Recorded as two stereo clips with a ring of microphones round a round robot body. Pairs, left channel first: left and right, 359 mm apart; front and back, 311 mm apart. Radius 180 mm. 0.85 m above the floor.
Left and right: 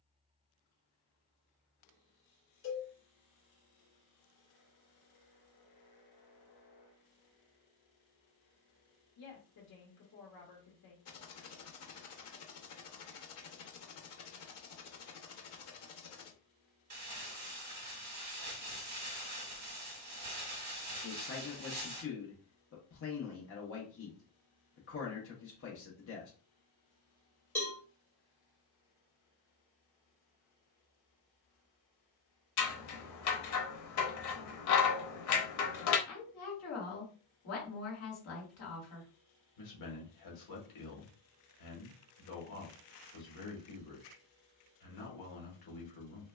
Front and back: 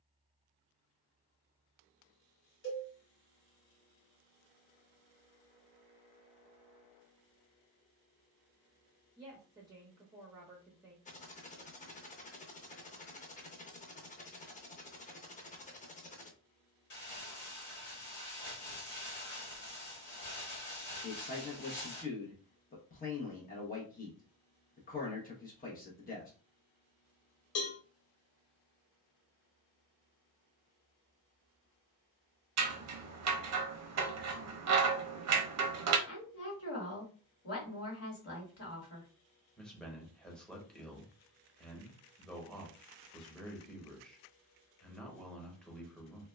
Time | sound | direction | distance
2.6 | a cowbell | 45° left | 1.6 m
9.2 | a woman speaking | 105° left | 0.8 m
11.1 | typing on a keyboard | 60° left | 0.6 m
16.9 | crumpling | 55° right | 0.8 m
21.0 | a man speaking | 50° left | 0.8 m
27.6 | a cowbell | 5° left | 1.2 m
32.6 | scissors | 135° left | 0.6 m
36.1 | a woman speaking | 45° left | 1.4 m
39.6 | a man speaking | 85° left | 1.2 m